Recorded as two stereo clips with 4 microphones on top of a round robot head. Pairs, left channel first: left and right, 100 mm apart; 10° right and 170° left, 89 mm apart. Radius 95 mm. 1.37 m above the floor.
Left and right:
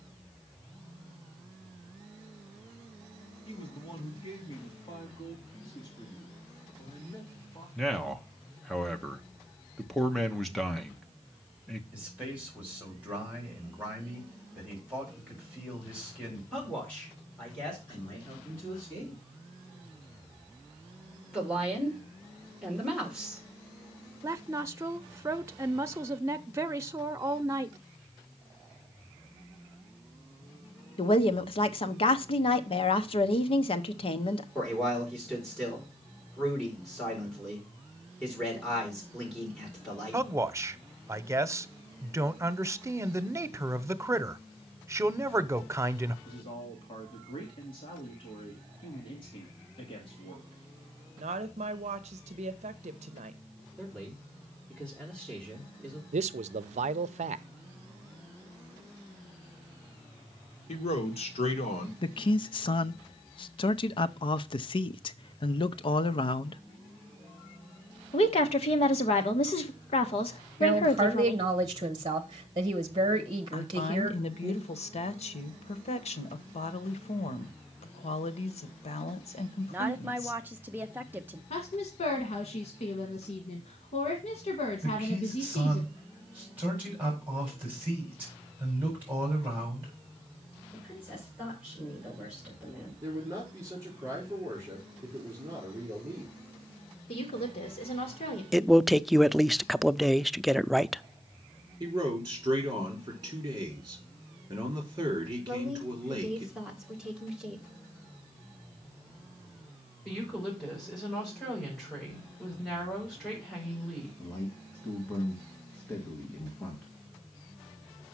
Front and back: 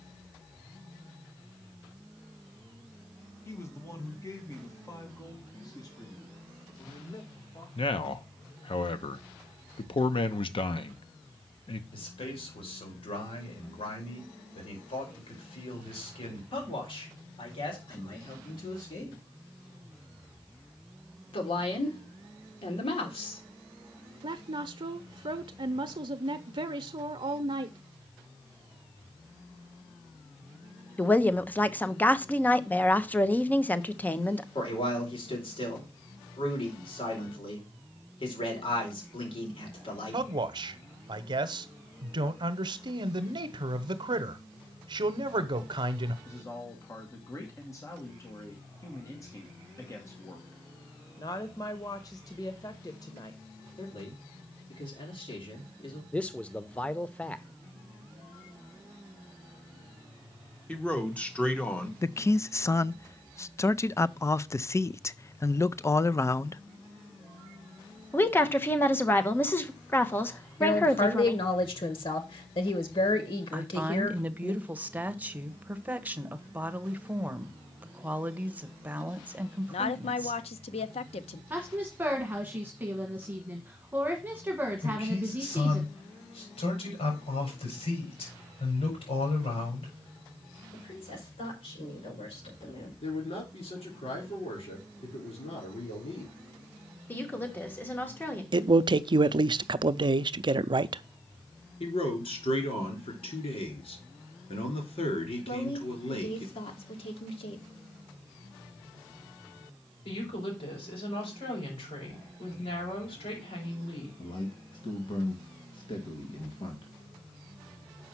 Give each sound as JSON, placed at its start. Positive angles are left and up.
{"t": 3.5, "sound": "a man speaking", "azimuth_deg": 50, "distance_m": 2.0}
{"t": 7.8, "sound": "a man speaking", "azimuth_deg": 0, "distance_m": 1.0}
{"t": 11.9, "sound": "a man speaking", "azimuth_deg": -15, "distance_m": 4.0}
{"t": 16.5, "sound": "a man speaking", "azimuth_deg": 10, "distance_m": 4.0}
{"t": 17.9, "sound": "a man speaking", "azimuth_deg": 10, "distance_m": 4.0}
{"t": 21.3, "sound": "a woman speaking", "azimuth_deg": -5, "distance_m": 3.0}
{"t": 24.2, "sound": "a woman speaking", "azimuth_deg": -155, "distance_m": 0.7}
{"t": 31.0, "sound": "a woman speaking", "azimuth_deg": 60, "distance_m": 0.9}
{"t": 34.5, "sound": "a man speaking", "azimuth_deg": 5, "distance_m": 4.5}
{"t": 40.1, "sound": "a man speaking", "azimuth_deg": -155, "distance_m": 0.8}
{"t": 46.2, "sound": "a woman speaking", "azimuth_deg": 45, "distance_m": 2.5}
{"t": 51.2, "sound": "a woman speaking", "azimuth_deg": -70, "distance_m": 0.7}
{"t": 53.8, "sound": "a man speaking", "azimuth_deg": 5, "distance_m": 4.0}
{"t": 56.1, "sound": "a man speaking", "azimuth_deg": -90, "distance_m": 0.5}
{"t": 60.7, "sound": "a man speaking", "azimuth_deg": 65, "distance_m": 1.9}
{"t": 62.0, "sound": "a man speaking", "azimuth_deg": 50, "distance_m": 0.5}
{"t": 68.1, "sound": "a woman speaking", "azimuth_deg": 55, "distance_m": 1.0}
{"t": 70.6, "sound": "a woman speaking", "azimuth_deg": -40, "distance_m": 1.2}
{"t": 73.5, "sound": "a woman speaking", "azimuth_deg": 95, "distance_m": 1.1}
{"t": 79.7, "sound": "a woman speaking", "azimuth_deg": -15, "distance_m": 0.6}
{"t": 81.5, "sound": "a woman speaking", "azimuth_deg": 95, "distance_m": 1.5}
{"t": 84.8, "sound": "a man speaking", "azimuth_deg": -15, "distance_m": 5.0}
{"t": 90.7, "sound": "a woman speaking", "azimuth_deg": -10, "distance_m": 5.5}
{"t": 93.0, "sound": "a man speaking", "azimuth_deg": -25, "distance_m": 5.0}
{"t": 97.1, "sound": "a woman speaking", "azimuth_deg": 60, "distance_m": 3.0}
{"t": 98.5, "sound": "a man speaking", "azimuth_deg": 180, "distance_m": 0.5}
{"t": 101.8, "sound": "a man speaking", "azimuth_deg": -30, "distance_m": 3.5}
{"t": 105.5, "sound": "a woman speaking", "azimuth_deg": -5, "distance_m": 2.5}
{"t": 110.0, "sound": "a woman speaking", "azimuth_deg": 5, "distance_m": 6.0}
{"t": 114.2, "sound": "a man speaking", "azimuth_deg": 15, "distance_m": 1.8}